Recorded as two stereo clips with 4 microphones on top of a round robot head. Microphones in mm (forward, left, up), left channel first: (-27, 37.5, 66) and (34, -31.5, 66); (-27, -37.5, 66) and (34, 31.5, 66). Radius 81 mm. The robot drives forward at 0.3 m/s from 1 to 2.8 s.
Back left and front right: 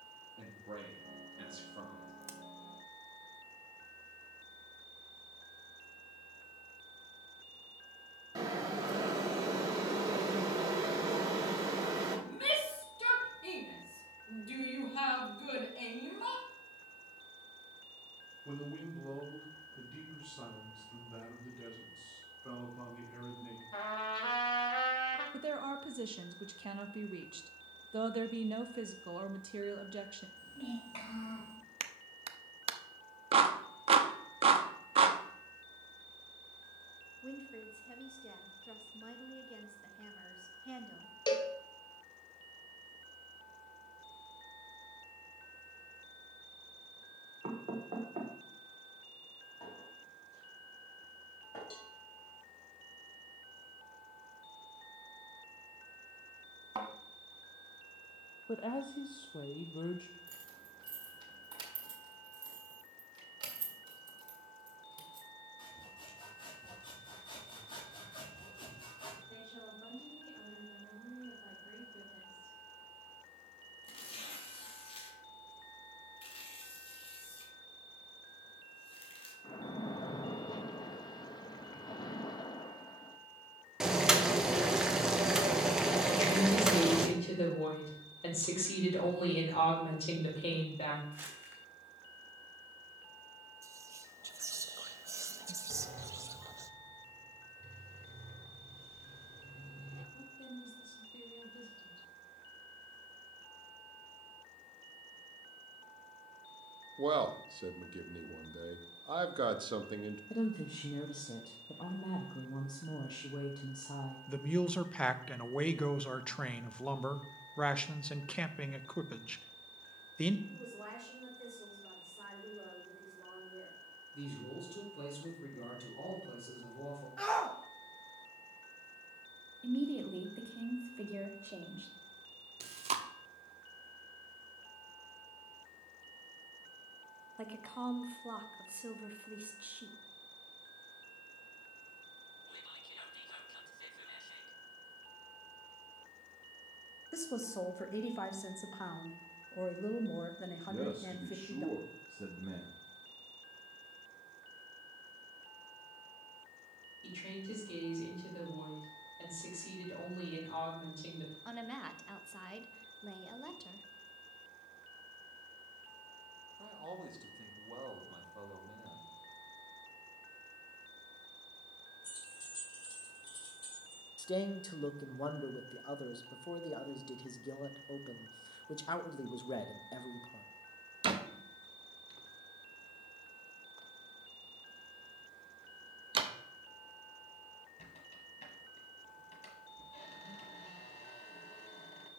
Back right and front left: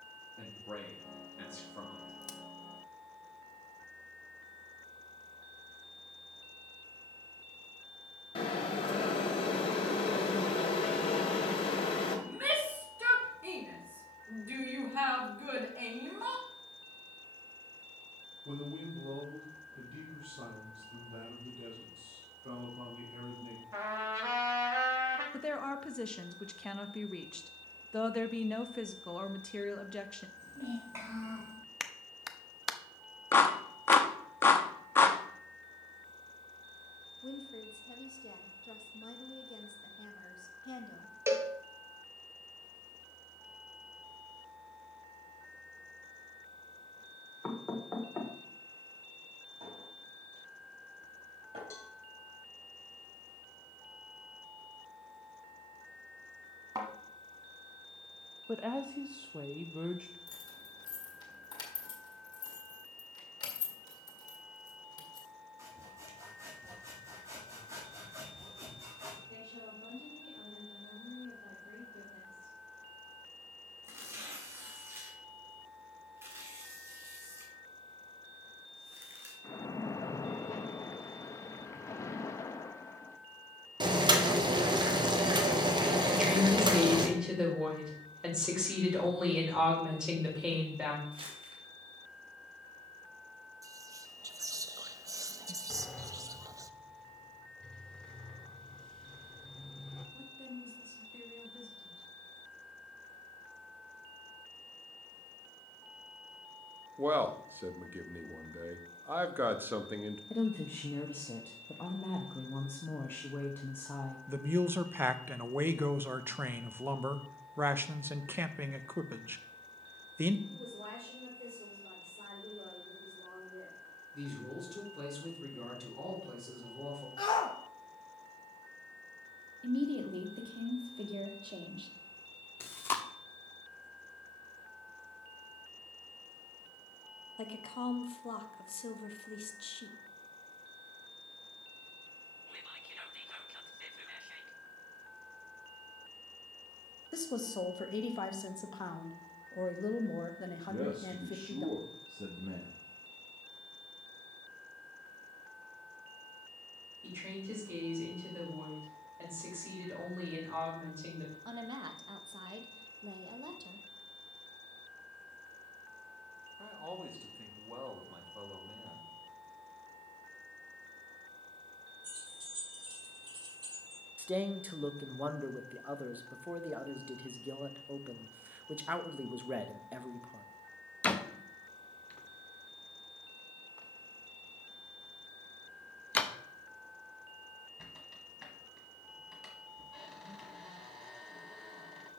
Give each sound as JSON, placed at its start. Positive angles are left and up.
{"t": 0.4, "sound": "a man speaking", "azimuth_deg": -65, "distance_m": 1.6}
{"t": 2.2, "sound": "a crack", "azimuth_deg": -100, "distance_m": 0.9}
{"t": 8.3, "sound": "boiling", "azimuth_deg": -100, "distance_m": 1.4}
{"t": 12.3, "sound": "a shout", "azimuth_deg": 115, "distance_m": 2.0}
{"t": 18.4, "sound": "a man speaking", "azimuth_deg": 50, "distance_m": 3.0}
{"t": 23.7, "sound": "a trumpet", "azimuth_deg": 105, "distance_m": 2.0}
{"t": 25.3, "sound": "a woman speaking", "azimuth_deg": -50, "distance_m": 0.7}
{"t": 30.4, "sound": "a child speaking", "azimuth_deg": 110, "distance_m": 2.5}
{"t": 31.8, "sound": "a clap", "azimuth_deg": -40, "distance_m": 0.5}
{"t": 33.3, "sound": "a clap", "azimuth_deg": -65, "distance_m": 0.8}
{"t": 37.2, "sound": "a woman speaking", "azimuth_deg": -150, "distance_m": 1.4}
{"t": 41.3, "sound": "a cowbell", "azimuth_deg": 105, "distance_m": 1.0}
{"t": 47.4, "sound": "knocking", "azimuth_deg": -55, "distance_m": 1.5}
{"t": 49.6, "sound": "a clink", "azimuth_deg": 75, "distance_m": 4.0}
{"t": 51.7, "sound": "a cowbell", "azimuth_deg": 165, "distance_m": 1.0}
{"t": 56.8, "sound": "a thud", "azimuth_deg": -5, "distance_m": 1.3}
{"t": 58.5, "sound": "a woman speaking", "azimuth_deg": 125, "distance_m": 0.5}
{"t": 60.3, "sound": "keys jangling", "azimuth_deg": -85, "distance_m": 1.8}
{"t": 65.6, "sound": "sawing", "azimuth_deg": 105, "distance_m": 2.0}
{"t": 69.3, "sound": "a woman speaking", "azimuth_deg": 65, "distance_m": 3.0}
{"t": 73.8, "sound": "tearing paper", "azimuth_deg": 115, "distance_m": 1.7}
{"t": 79.4, "sound": "a splash", "azimuth_deg": 170, "distance_m": 0.6}
{"t": 83.8, "sound": "boiling", "azimuth_deg": 35, "distance_m": 1.3}
{"t": 86.1, "sound": "a woman speaking", "azimuth_deg": 130, "distance_m": 3.0}
{"t": 91.1, "sound": "crumpling", "azimuth_deg": 20, "distance_m": 4.0}
{"t": 93.6, "sound": "whispering", "azimuth_deg": 0, "distance_m": 0.6}
{"t": 95.7, "sound": "a sliding door", "azimuth_deg": -50, "distance_m": 1.1}
{"t": 100.1, "sound": "a woman speaking", "azimuth_deg": 115, "distance_m": 1.5}
{"t": 107.0, "sound": "a man speaking", "azimuth_deg": -20, "distance_m": 0.8}
{"t": 110.3, "sound": "a woman speaking", "azimuth_deg": 165, "distance_m": 1.1}
{"t": 114.3, "sound": "a man speaking", "azimuth_deg": 70, "distance_m": 0.7}
{"t": 120.5, "sound": "a woman speaking", "azimuth_deg": 40, "distance_m": 3.5}
{"t": 124.1, "sound": "a man speaking", "azimuth_deg": 135, "distance_m": 2.5}
{"t": 127.2, "sound": "a shout", "azimuth_deg": -150, "distance_m": 0.9}
{"t": 129.6, "sound": "a woman speaking", "azimuth_deg": 15, "distance_m": 1.4}
{"t": 132.6, "sound": "chewing", "azimuth_deg": -60, "distance_m": 0.7}
{"t": 137.4, "sound": "a woman speaking", "azimuth_deg": -120, "distance_m": 1.0}
{"t": 142.5, "sound": "whispering", "azimuth_deg": 120, "distance_m": 1.0}
{"t": 147.1, "sound": "a woman speaking", "azimuth_deg": -170, "distance_m": 1.1}
{"t": 150.7, "sound": "a man speaking", "azimuth_deg": 20, "distance_m": 1.1}
{"t": 157.0, "sound": "a woman speaking", "azimuth_deg": 115, "distance_m": 3.5}
{"t": 161.4, "sound": "a woman speaking", "azimuth_deg": 50, "distance_m": 1.0}
{"t": 166.6, "sound": "a man speaking", "azimuth_deg": -20, "distance_m": 1.6}
{"t": 172.0, "sound": "keys jangling", "azimuth_deg": 90, "distance_m": 5.0}
{"t": 174.2, "sound": "a man speaking", "azimuth_deg": 115, "distance_m": 0.9}
{"t": 181.0, "sound": "a door slam", "azimuth_deg": -60, "distance_m": 0.8}
{"t": 187.8, "sound": "a squeak", "azimuth_deg": 135, "distance_m": 1.2}